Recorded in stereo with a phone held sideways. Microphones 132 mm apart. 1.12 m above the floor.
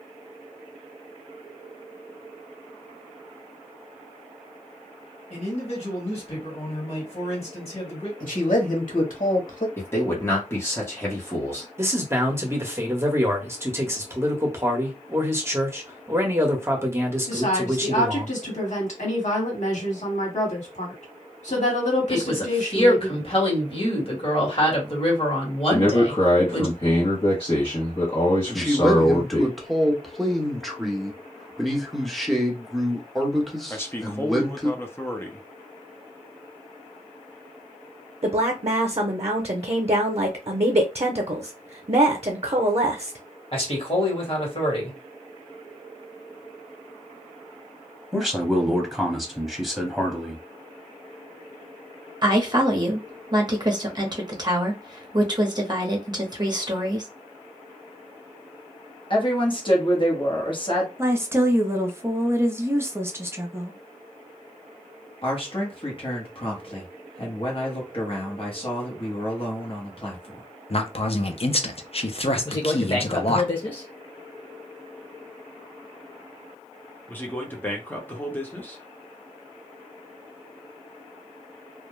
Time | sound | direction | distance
5.3 | a man speaking | 50° left (ahead or behind) | 1.6 m
8.2 | a man speaking | 80° left | 1.2 m
9.8 | a man speaking | 20° left (ahead or behind) | 0.9 m
11.8 | a man speaking | 20° right (ahead or behind) | 0.9 m
17.3 | a woman speaking | 60° left (ahead or behind) | 1.4 m
22.1 | a woman speaking | 45° left (ahead or behind) | 1.4 m
25.7 | a man speaking | 45° left (ahead or behind) | 0.8 m
28.5 | a man speaking | centre (ahead or behind) | 0.9 m
33.7 | a man speaking | 15° left (ahead or behind) | 0.5 m
38.2 | a woman speaking | 50° right (ahead or behind) | 0.6 m
43.5 | a man speaking | 45° left (ahead or behind) | 1.4 m
48.1 | a man speaking | centre (ahead or behind) | 0.6 m
52.2 | a woman speaking | 30° right (ahead or behind) | 0.8 m
59.1 | a woman speaking | 40° left (ahead or behind) | 1.0 m
61.0 | a woman speaking | 20° right (ahead or behind) | 0.5 m
65.2 | a man speaking | 40° left (ahead or behind) | 0.9 m
70.7 | a man speaking | 45° left (ahead or behind) | 0.5 m
72.5 | a man speaking | 40° left (ahead or behind) | 0.6 m
77.1 | a man speaking | 15° left (ahead or behind) | 0.9 m